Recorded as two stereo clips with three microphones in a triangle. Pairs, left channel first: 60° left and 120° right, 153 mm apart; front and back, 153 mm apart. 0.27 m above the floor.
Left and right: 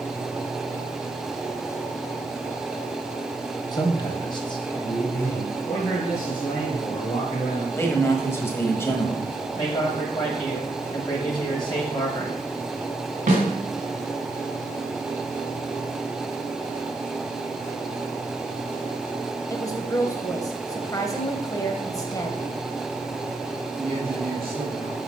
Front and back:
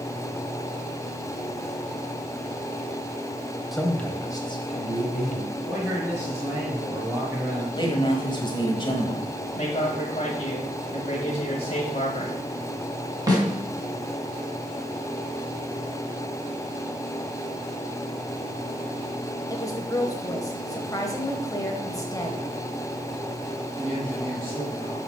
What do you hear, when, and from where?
3.7 s a man speaking: 95° left, 1.2 m; by 5.5 s 5° right, 1.7 m
5.7 s a man speaking: 115° left, 2 m
7.7 s a man speaking: 5° left, 1.5 m
9.6 s a man speaking: 15° left, 1.2 m
13.3 s a snare drum: 120° right, 2.5 m
19.5 s a woman speaking: 30° left, 1.0 m
23.8 s a man speaking: 120° right, 2.5 m